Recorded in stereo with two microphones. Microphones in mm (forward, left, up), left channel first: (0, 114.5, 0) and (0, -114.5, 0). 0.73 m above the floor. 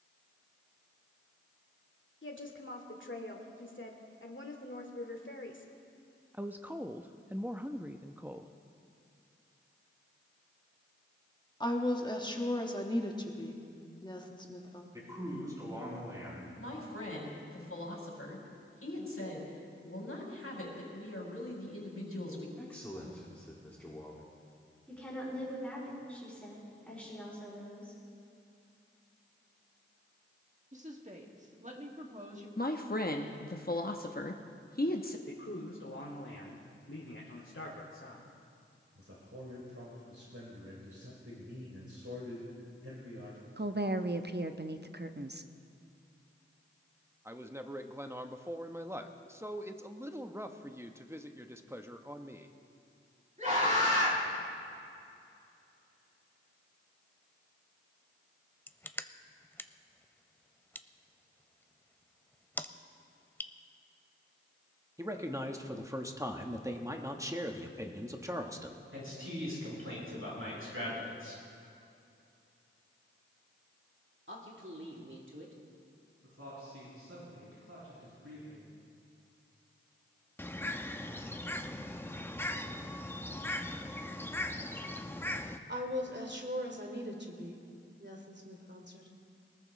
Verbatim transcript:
He had just come off the trail, he said, at one of the North River ferries. I was cold and more hungry than cold. I was as sure as I needed to be, lässt Smith up. They cruised along the land. My friend, the philosopher, he had said, "We'll not have it that we are really the individuals we—" Excellent, said Mister Wallin. You cannot live without it, she said, as she also rose. Missus Bates, let me propose you— My friend, the philosopher, he had said— They cruised along the land, leaving it on the starboard side. With a horrid tropical splendor into something mean and sordid, embryotic— Colbert reappeared beneath the curtains. I was never at Glenarm before in my life, so it's a little rough for you to visit your displeasure on me. He recognized for the first time that they might not share the opinions of Charleston. It's tedious complaints about my extravagance. Ought you to lead me to it? The thought seemed suddenly to clutch at his breathing. I was as sure as I needed to be, lässt Smith answered.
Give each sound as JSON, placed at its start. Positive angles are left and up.
{"t": 2.2, "sound": "a woman speaking", "side_deg": 55, "distance_m": 1.8}
{"t": 6.3, "sound": "a woman speaking", "side_deg": -10, "distance_m": 0.5}
{"t": 11.6, "sound": "a woman speaking", "side_deg": 20, "distance_m": 1.4}
{"t": 14.9, "sound": "a man speaking", "side_deg": -15, "distance_m": 6.0}
{"t": 16.6, "sound": "a man speaking", "side_deg": 75, "distance_m": 4.0}
{"t": 22.6, "sound": "a man speaking", "side_deg": 5, "distance_m": 1.8}
{"t": 24.9, "sound": "a woman speaking", "side_deg": 5, "distance_m": 6.5}
{"t": 30.7, "sound": "a woman speaking", "side_deg": -30, "distance_m": 1.6}
{"t": 32.6, "sound": "a man speaking", "side_deg": 40, "distance_m": 0.8}
{"t": 35.3, "sound": "a man speaking", "side_deg": 65, "distance_m": 1.9}
{"t": 39.0, "sound": "a man speaking", "side_deg": -75, "distance_m": 3.0}
{"t": 43.6, "sound": "a woman speaking", "side_deg": -45, "distance_m": 0.7}
{"t": 47.2, "sound": "a man speaking", "side_deg": -10, "distance_m": 0.8}
{"t": 53.4, "sound": "a scream", "side_deg": -30, "distance_m": 5.5}
{"t": 58.7, "sound": "crushing", "side_deg": 10, "distance_m": 0.5}
{"t": 65.0, "sound": "a man speaking", "side_deg": -15, "distance_m": 1.0}
{"t": 68.9, "sound": "a man speaking", "side_deg": -65, "distance_m": 7.5}
{"t": 74.3, "sound": "a man speaking", "side_deg": -60, "distance_m": 2.5}
{"t": 76.2, "sound": "a man speaking", "side_deg": -85, "distance_m": 6.5}
{"t": 80.4, "sound": "a bird", "side_deg": 10, "distance_m": 0.6}
{"t": 85.7, "sound": "a woman speaking", "side_deg": -50, "distance_m": 2.0}